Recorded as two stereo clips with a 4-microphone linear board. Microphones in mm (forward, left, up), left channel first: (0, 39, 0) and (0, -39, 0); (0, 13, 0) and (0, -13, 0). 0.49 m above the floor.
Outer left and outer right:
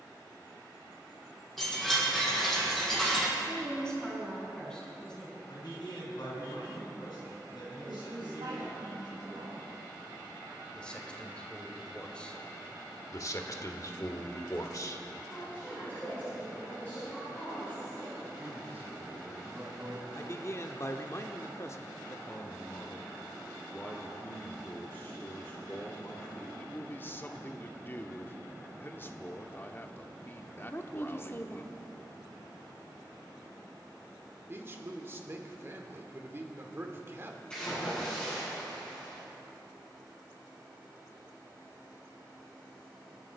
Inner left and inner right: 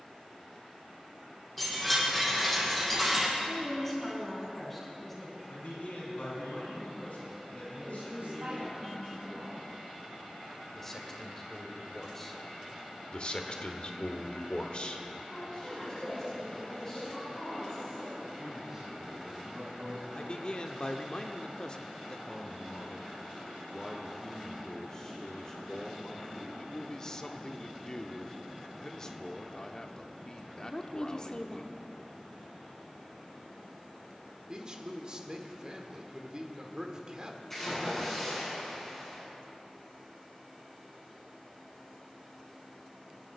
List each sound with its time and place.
1.6 s a chime: centre (ahead or behind), 4 m
3.4 s a woman speaking: 10° left (ahead or behind), 4.5 m
5.5 s a man speaking: 75° left (ahead or behind), 5.5 m
7.8 s a woman speaking: 75° right (ahead or behind), 3 m
10.7 s a man speaking: 10° left (ahead or behind), 2 m
13.1 s a man speaking: 45° left (ahead or behind), 1.2 m
15.3 s a woman speaking: 30° left (ahead or behind), 6 m
18.4 s a man speaking: 20° right (ahead or behind), 3 m
20.1 s a man speaking: 40° left (ahead or behind), 0.8 m
22.3 s a man speaking: 30° left (ahead or behind), 1.1 m
26.6 s a man speaking: 25° left (ahead or behind), 0.7 m
30.6 s a woman speaking: 30° left (ahead or behind), 0.9 m
34.5 s a man speaking: 30° right (ahead or behind), 1.4 m
37.5 s a splash: 15° left (ahead or behind), 6 m